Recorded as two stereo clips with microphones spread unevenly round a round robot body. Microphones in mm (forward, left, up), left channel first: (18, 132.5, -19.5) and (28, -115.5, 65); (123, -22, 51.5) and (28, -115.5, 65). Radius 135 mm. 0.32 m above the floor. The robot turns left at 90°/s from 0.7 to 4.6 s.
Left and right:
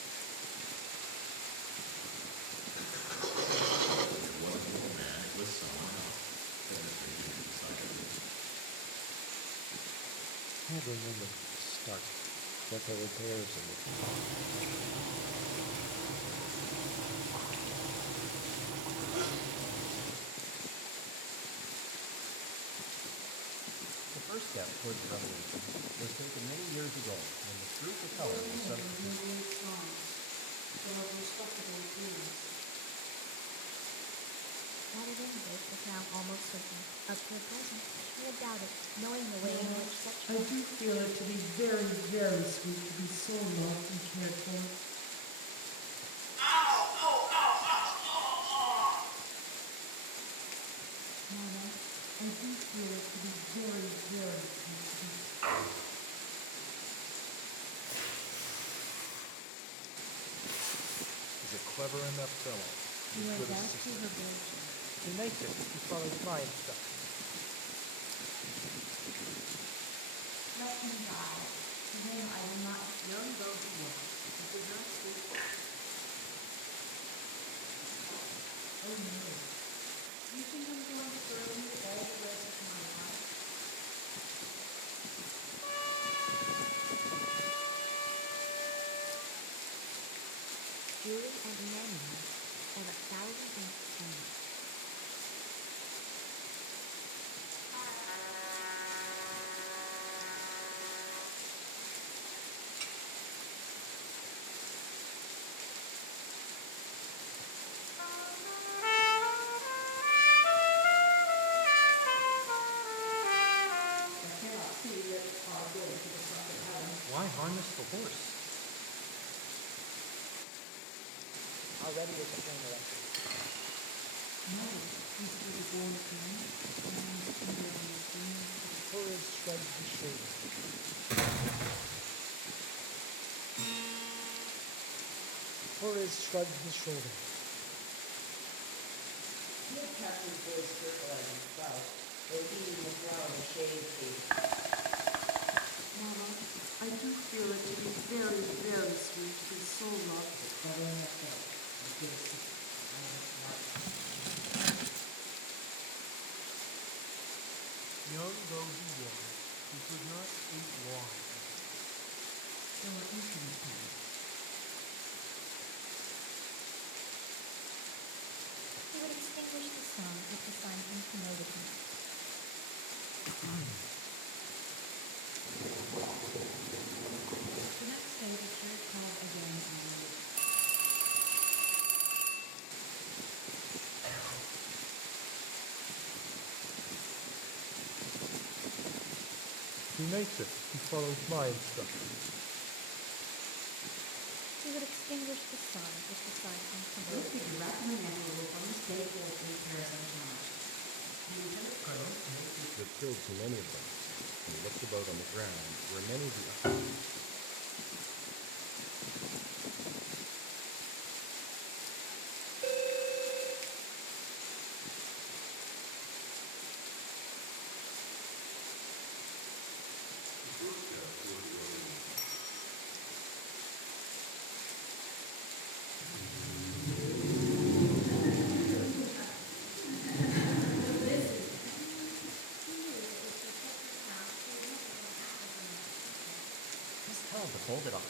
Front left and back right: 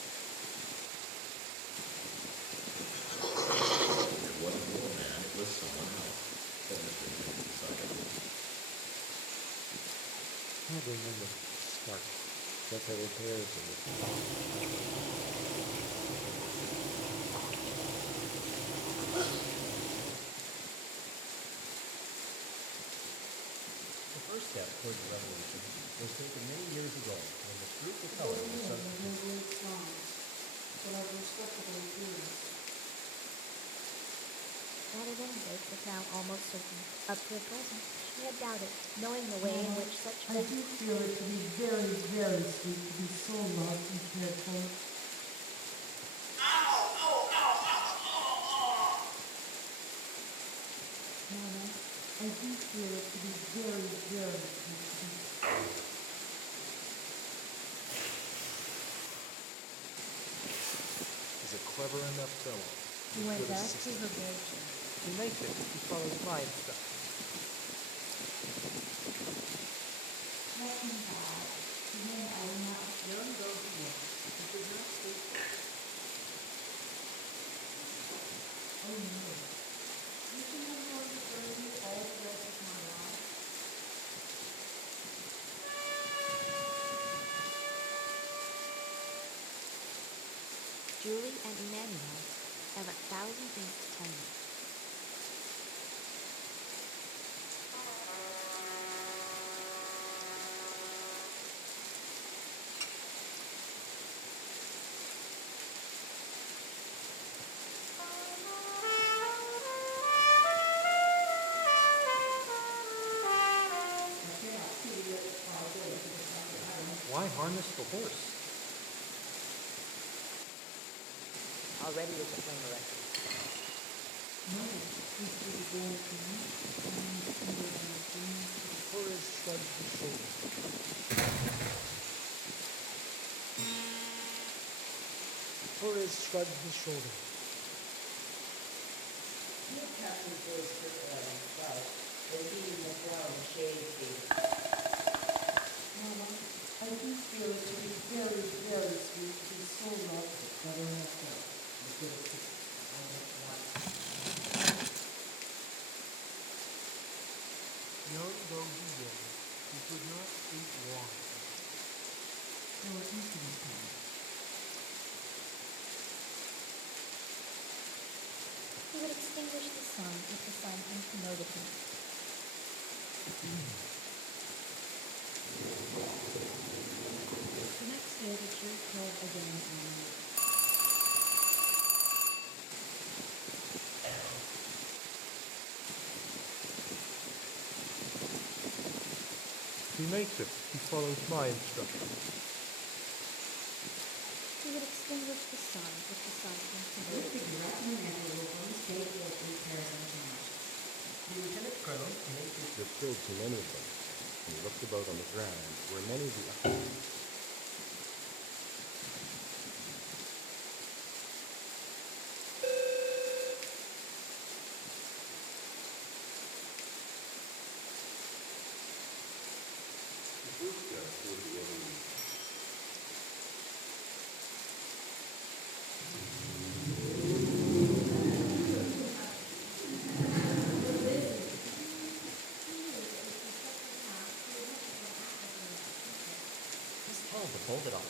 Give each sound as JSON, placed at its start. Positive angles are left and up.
{"t": 2.8, "sound": "a drill", "azimuth_deg": 40, "distance_m": 2.5}
{"t": 4.2, "sound": "a man speaking", "azimuth_deg": -50, "distance_m": 6.5}
{"t": 10.7, "sound": "a man speaking", "azimuth_deg": 80, "distance_m": 1.0}
{"t": 13.9, "sound": "boiling", "azimuth_deg": -110, "distance_m": 7.0}
{"t": 19.1, "sound": "a sneeze", "azimuth_deg": -80, "distance_m": 1.7}
{"t": 24.1, "sound": "a man speaking", "azimuth_deg": -170, "distance_m": 1.7}
{"t": 28.1, "sound": "a woman speaking", "azimuth_deg": -120, "distance_m": 9.5}
{"t": 34.9, "sound": "a woman speaking", "azimuth_deg": -55, "distance_m": 1.3}
{"t": 39.4, "sound": "a woman speaking", "azimuth_deg": 145, "distance_m": 4.0}
{"t": 46.4, "sound": "a shout", "azimuth_deg": -150, "distance_m": 7.0}
{"t": 51.3, "sound": "a woman speaking", "azimuth_deg": -90, "distance_m": 3.5}
{"t": 55.4, "sound": "a clunk", "azimuth_deg": -130, "distance_m": 0.7}
{"t": 57.9, "sound": "tearing paper", "azimuth_deg": 170, "distance_m": 9.5}
{"t": 61.4, "sound": "a man speaking", "azimuth_deg": 55, "distance_m": 1.0}
{"t": 63.2, "sound": "a woman speaking", "azimuth_deg": -55, "distance_m": 1.6}
{"t": 65.0, "sound": "a man speaking", "azimuth_deg": 30, "distance_m": 1.1}
{"t": 70.5, "sound": "a woman speaking", "azimuth_deg": 95, "distance_m": 4.5}
{"t": 73.0, "sound": "a man speaking", "azimuth_deg": -120, "distance_m": 4.0}
{"t": 75.3, "sound": "a clunk", "azimuth_deg": 180, "distance_m": 8.5}
{"t": 78.8, "sound": "a woman speaking", "azimuth_deg": 145, "distance_m": 4.0}
{"t": 85.6, "sound": "a trumpet", "azimuth_deg": 165, "distance_m": 2.5}
{"t": 91.0, "sound": "a woman speaking", "azimuth_deg": -30, "distance_m": 0.9}
{"t": 97.7, "sound": "a trumpet", "azimuth_deg": 95, "distance_m": 2.5}
{"t": 102.8, "sound": "a clink", "azimuth_deg": -65, "distance_m": 2.5}
{"t": 108.0, "sound": "a trumpet", "azimuth_deg": 100, "distance_m": 2.0}
{"t": 114.2, "sound": "a woman speaking", "azimuth_deg": 165, "distance_m": 5.0}
{"t": 117.1, "sound": "a man speaking", "azimuth_deg": -60, "distance_m": 1.5}
{"t": 121.8, "sound": "a man speaking", "azimuth_deg": 0, "distance_m": 1.4}
{"t": 123.1, "sound": "dishes clattering", "azimuth_deg": -135, "distance_m": 5.0}
{"t": 124.5, "sound": "a woman speaking", "azimuth_deg": 140, "distance_m": 6.5}
{"t": 128.9, "sound": "a man speaking", "azimuth_deg": -165, "distance_m": 1.2}
{"t": 131.1, "sound": "an explosion", "azimuth_deg": -145, "distance_m": 1.6}
{"t": 133.6, "sound": "a guitar", "azimuth_deg": -130, "distance_m": 9.0}
{"t": 135.8, "sound": "a man speaking", "azimuth_deg": 175, "distance_m": 0.9}
{"t": 139.7, "sound": "a woman speaking", "azimuth_deg": -150, "distance_m": 9.5}
{"t": 144.3, "sound": "dishes clattering", "azimuth_deg": -90, "distance_m": 1.6}
{"t": 145.9, "sound": "a woman speaking", "azimuth_deg": 90, "distance_m": 2.5}
{"t": 150.3, "sound": "a man speaking", "azimuth_deg": 145, "distance_m": 9.5}
{"t": 153.8, "sound": "scissors", "azimuth_deg": -45, "distance_m": 1.1}
{"t": 158.1, "sound": "a man speaking", "azimuth_deg": 160, "distance_m": 1.2}
{"t": 162.8, "sound": "a woman speaking", "azimuth_deg": 140, "distance_m": 3.0}
{"t": 168.9, "sound": "a woman speaking", "azimuth_deg": -90, "distance_m": 2.5}
{"t": 173.2, "sound": "throat clearing", "azimuth_deg": 70, "distance_m": 0.5}
{"t": 175.4, "sound": "boiling", "azimuth_deg": -155, "distance_m": 5.0}
{"t": 177.8, "sound": "a woman speaking", "azimuth_deg": -100, "distance_m": 4.0}
{"t": 180.4, "sound": "a phone ringing", "azimuth_deg": -20, "distance_m": 1.6}
{"t": 184.0, "sound": "whispering", "azimuth_deg": -120, "distance_m": 1.4}
{"t": 189.9, "sound": "a man speaking", "azimuth_deg": 20, "distance_m": 0.9}
{"t": 194.6, "sound": "a woman speaking", "azimuth_deg": 25, "distance_m": 1.3}
{"t": 197.1, "sound": "a woman speaking", "azimuth_deg": -135, "distance_m": 4.0}
{"t": 201.3, "sound": "a man speaking", "azimuth_deg": -60, "distance_m": 4.0}
{"t": 202.8, "sound": "a man speaking", "azimuth_deg": -120, "distance_m": 1.0}
{"t": 206.6, "sound": "a piano", "azimuth_deg": 25, "distance_m": 1.1}
{"t": 212.6, "sound": "a phone ringing", "azimuth_deg": -160, "distance_m": 1.3}
{"t": 220.4, "sound": "a man speaking", "azimuth_deg": -85, "distance_m": 8.0}
{"t": 222.2, "sound": "a bell", "azimuth_deg": 170, "distance_m": 3.0}
{"t": 226.0, "sound": "laughter", "azimuth_deg": 150, "distance_m": 5.5}
{"t": 232.6, "sound": "a woman speaking", "azimuth_deg": 145, "distance_m": 4.5}
{"t": 237.1, "sound": "a man speaking", "azimuth_deg": -155, "distance_m": 2.0}